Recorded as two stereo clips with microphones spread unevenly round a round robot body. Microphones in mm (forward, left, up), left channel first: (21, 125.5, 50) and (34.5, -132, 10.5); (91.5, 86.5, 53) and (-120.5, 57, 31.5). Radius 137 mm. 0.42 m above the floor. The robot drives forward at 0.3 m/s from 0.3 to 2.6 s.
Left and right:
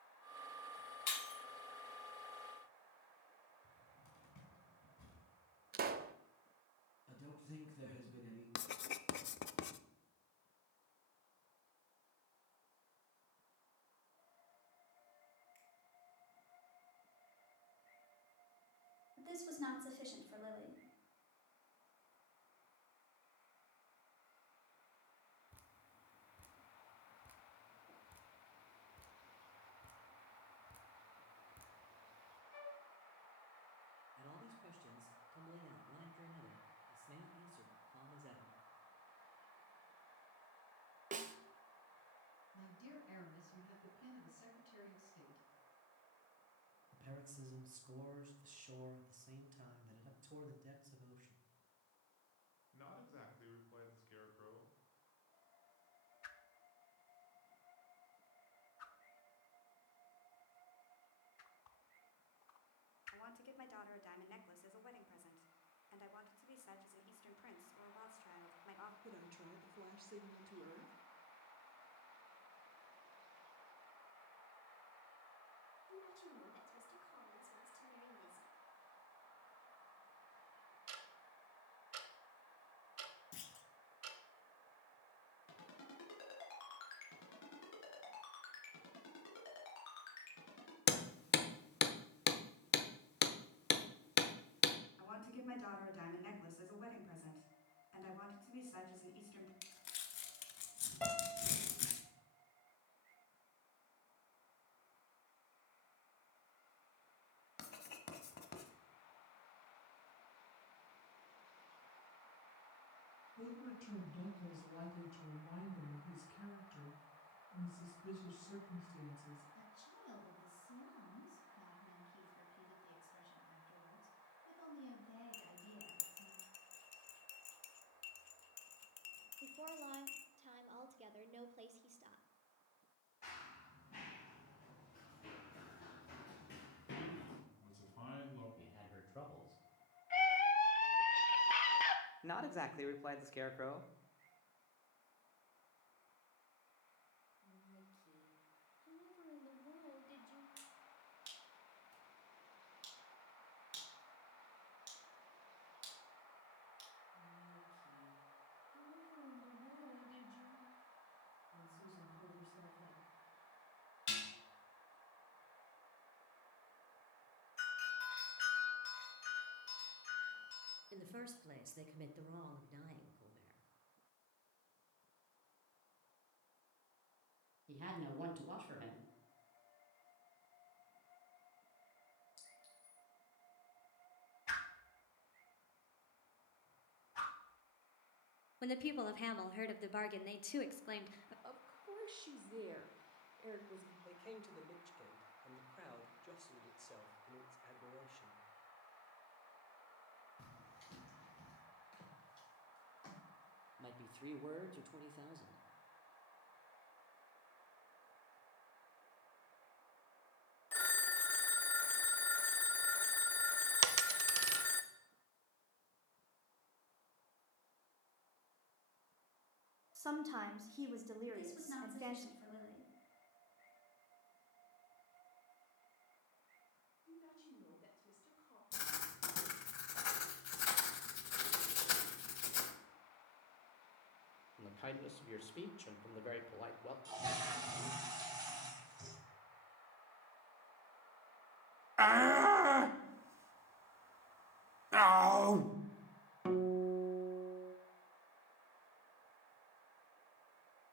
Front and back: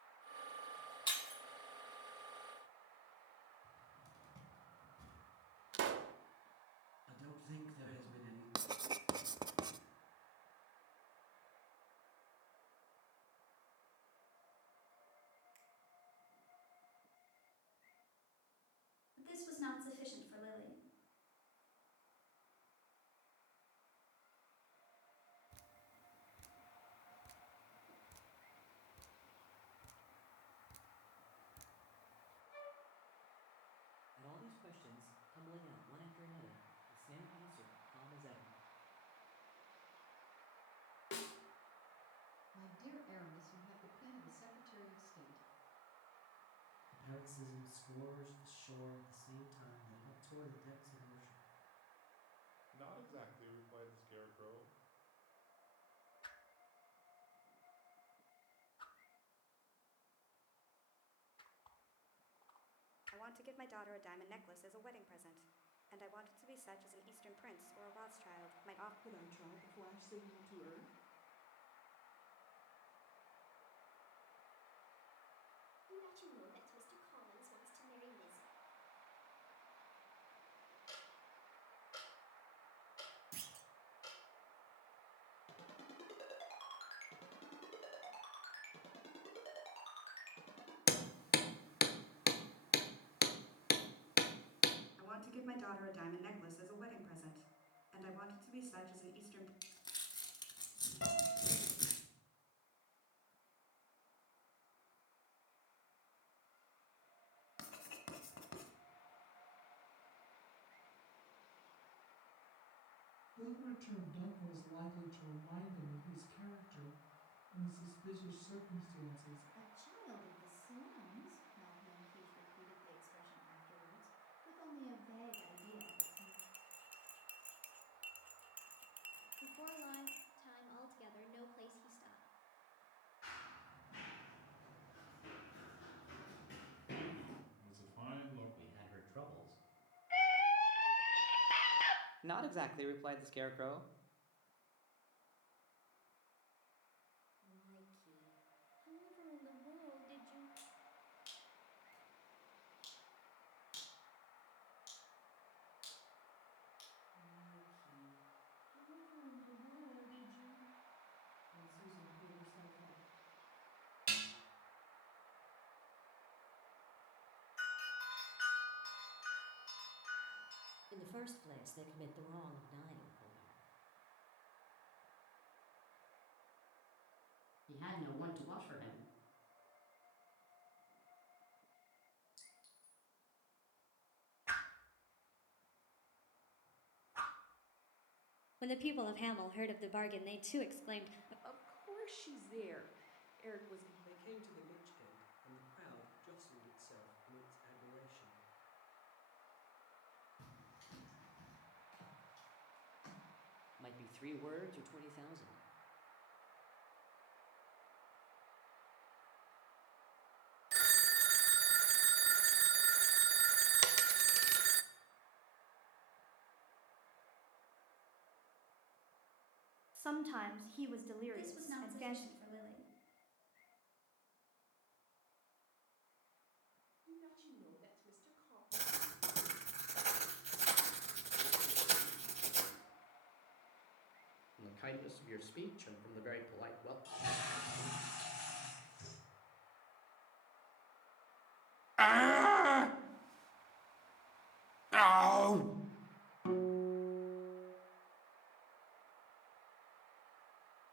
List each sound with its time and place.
1.1 s breaking glass: 80° left, 5 m
3.6 s a cupboard door: 115° left, 4 m
5.7 s a pop: 140° right, 0.6 m
7.1 s a man speaking: 165° left, 2.5 m
8.6 s writing: 130° left, 0.6 m
15.6 s a finger snap: straight behind, 3 m
19.2 s a woman speaking: 15° right, 3 m
25.5 s dripping: 160° right, 0.6 m
32.5 s a flute: 45° left, 5 m
34.2 s a man speaking: 100° right, 1.5 m
41.1 s a snare drum: 30° right, 1.1 m
42.5 s a woman speaking: 80° left, 4.5 m
46.9 s a man speaking: 30° right, 2.5 m
52.7 s a man speaking: 130° left, 2.0 m
56.2 s a whoosh: 75° left, 0.9 m
63.1 s a woman speaking: 105° left, 1.5 m
69.0 s a woman speaking: 75° right, 1.2 m
75.9 s a woman speaking: 140° left, 2.5 m
80.9 s ticking: 70° right, 1.3 m
83.3 s a clunk: 140° left, 0.8 m
85.5 s a ringtone: 70° left, 3.5 m
90.9 s hammering: 45° left, 1.0 m
95.0 s a woman speaking: 95° left, 6 m
99.6 s crumpling: 80° left, 1.3 m
101.0 s a piano: 5° left, 2 m
107.6 s writing: 40° left, 1.4 m
113.4 s a woman speaking: 50° left, 5.5 m
119.5 s a woman speaking: 90° left, 5 m
125.3 s cutlery clinking: 110° left, 1.0 m
129.4 s a woman speaking: 40° right, 1.2 m
133.2 s running footsteps: 30° left, 6 m; by 137.4 s 50° left, 2.5 m
136.9 s a man speaking: 135° left, 3.5 m
138.6 s a man speaking: 175° left, 1.9 m
140.1 s a scream: 40° left, 0.8 m
142.2 s a man speaking: straight behind, 1.0 m
147.4 s a woman speaking: 155° left, 1.8 m
150.6 s a finger snap: 45° right, 3 m
157.1 s a woman speaking: 25° left, 6.5 m
164.1 s dishes clattering: 145° left, 2 m
167.6 s a doorbell: 25° left, 5.5 m
170.9 s a woman speaking: 120° right, 1.3 m
177.7 s a woman speaking: 30° right, 3 m
182.4 s a clink: 55° left, 4 m
184.5 s a whoosh: 110° left, 1.9 m
188.6 s a woman speaking: 50° left, 1.0 m
191.4 s a woman speaking: 90° right, 1.3 m
194.1 s a man speaking: straight ahead, 1.8 m
200.4 s footsteps: 25° left, 4.5 m
201.9 s footsteps: 25° left, 4.5 m; by 203.2 s 20° left, 5 m
203.8 s a man speaking: 100° right, 1.0 m
210.7 s a phone ringing: straight behind, 0.6 m
213.8 s a dropped coin: 125° right, 0.6 m
219.9 s a woman speaking: 115° right, 1.3 m
221.3 s a woman speaking: 140° left, 3 m
227.1 s a woman speaking: 155° left, 1.8 m
228.7 s writing: 130° left, 1.3 m
234.6 s a man speaking: 25° left, 1.6 m
237.1 s a toilet flushing: 15° right, 2 m
242.0 s a shout: 90° right, 0.7 m
246.4 s a guitar: straight ahead, 1.7 m